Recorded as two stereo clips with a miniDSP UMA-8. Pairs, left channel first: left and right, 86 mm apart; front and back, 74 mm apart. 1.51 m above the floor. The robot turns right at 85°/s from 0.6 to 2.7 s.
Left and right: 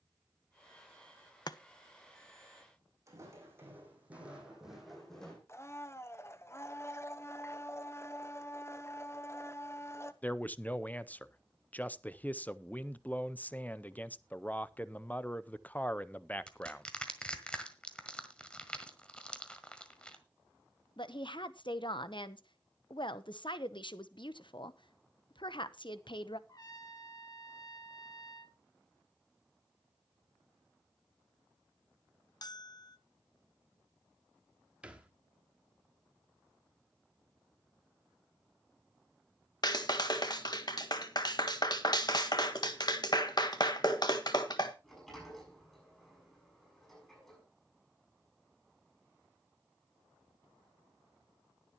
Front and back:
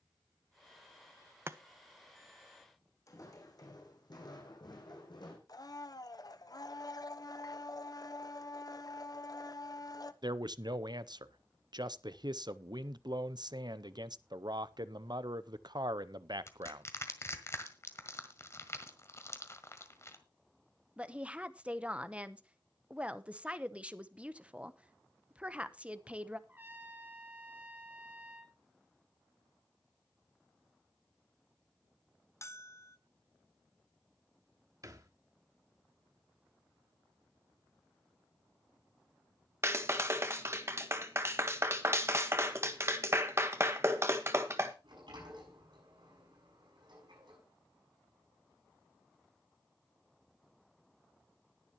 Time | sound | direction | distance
1.5 | chopping | 125° left | 0.6 m
3.1 | footsteps | 40° right | 4.5 m
5.5 | a blender | 30° left | 0.7 m
10.2 | a man speaking | 160° left | 0.6 m
16.5 | crushing | 15° left | 1.6 m
21.0 | a woman speaking | 105° left | 0.9 m
26.5 | a trumpet | 120° left | 1.7 m
32.4 | a bell | 50° left | 0.6 m
34.8 | a thud | 160° right | 1.4 m
39.6 | a clap | 125° left | 1.4 m
44.8 | a sliding door | 175° left | 7.5 m